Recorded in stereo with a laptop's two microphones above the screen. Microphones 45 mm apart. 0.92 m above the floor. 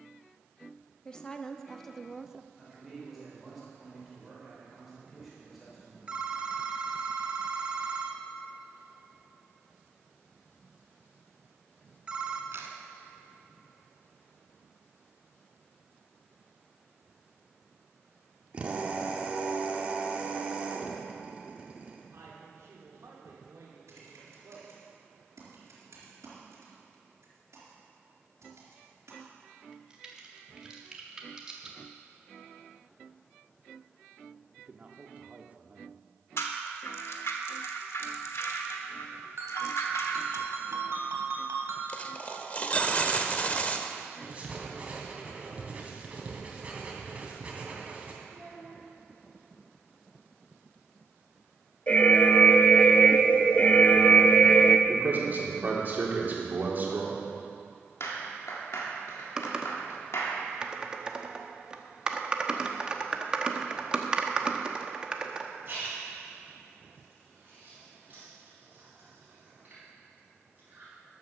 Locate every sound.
1.1 s a woman speaking: 15° left (ahead or behind), 1.3 m; by 2.5 s 20° right (ahead or behind), 0.6 m
2.6 s a man speaking: 5° right (ahead or behind), 4 m
6.1 s a phone ringing: 25° right (ahead or behind), 0.7 m
12.5 s a camera shutter: 60° right (ahead or behind), 1.4 m
18.5 s a drill: 30° right (ahead or behind), 1.9 m
22.1 s a woman speaking: 80° right, 1.9 m
23.9 s typing on a keyboard: 80° right, 4 m
29.7 s a crack: 15° right (ahead or behind), 2 m
34.6 s a man speaking: 30° right (ahead or behind), 1.7 m
36.4 s a rattle: 65° left (ahead or behind), 1.2 m
39.4 s a ringtone: 65° right (ahead or behind), 3 m
41.9 s a dropped coin: 30° left (ahead or behind), 0.8 m
44.2 s writing: 25° right (ahead or behind), 3 m
48.2 s a child speaking: 10° right (ahead or behind), 4.5 m
51.9 s an alarm: 30° left (ahead or behind), 0.6 m
54.9 s a man speaking: 40° right (ahead or behind), 3 m
58.0 s a clap: 70° left (ahead or behind), 1.9 m
59.4 s typing on a keyboard: 20° right (ahead or behind), 1.1 m
65.7 s a splash: 40° right (ahead or behind), 5 m